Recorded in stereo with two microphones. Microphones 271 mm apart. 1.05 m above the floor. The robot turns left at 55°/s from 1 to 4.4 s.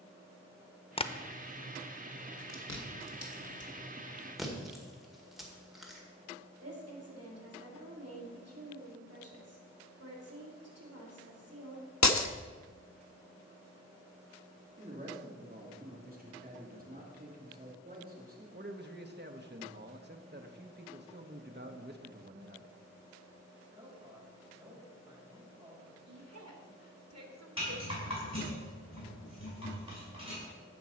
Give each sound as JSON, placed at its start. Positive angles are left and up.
{"t": 1.0, "sound": "tapping", "side_deg": 20, "distance_m": 0.6}
{"t": 2.5, "sound": "chewing", "side_deg": 75, "distance_m": 1.8}
{"t": 6.6, "sound": "a woman speaking", "side_deg": -65, "distance_m": 3.0}
{"t": 12.0, "sound": "breaking glass", "side_deg": 80, "distance_m": 0.6}
{"t": 14.8, "sound": "a man speaking", "side_deg": -35, "distance_m": 3.0}
{"t": 18.5, "sound": "a man speaking", "side_deg": -40, "distance_m": 1.0}
{"t": 23.8, "sound": "a man speaking", "side_deg": -15, "distance_m": 5.0}
{"t": 26.1, "sound": "a woman speaking", "side_deg": -75, "distance_m": 2.0}
{"t": 27.6, "sound": "a rattle", "side_deg": 80, "distance_m": 6.0}